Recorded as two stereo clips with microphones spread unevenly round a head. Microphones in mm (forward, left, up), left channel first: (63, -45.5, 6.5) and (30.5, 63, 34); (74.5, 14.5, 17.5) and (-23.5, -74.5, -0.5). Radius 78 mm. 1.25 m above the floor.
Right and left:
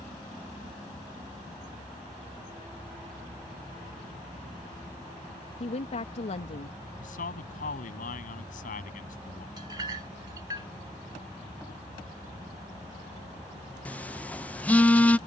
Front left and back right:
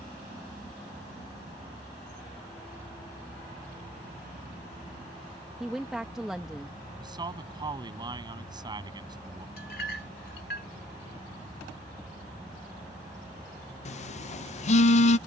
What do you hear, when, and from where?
5.6 s a woman speaking: 50° right
7.0 s a man speaking: 80° right
9.6 s a clink: 55° left
13.8 s a phone buzzing: 5° left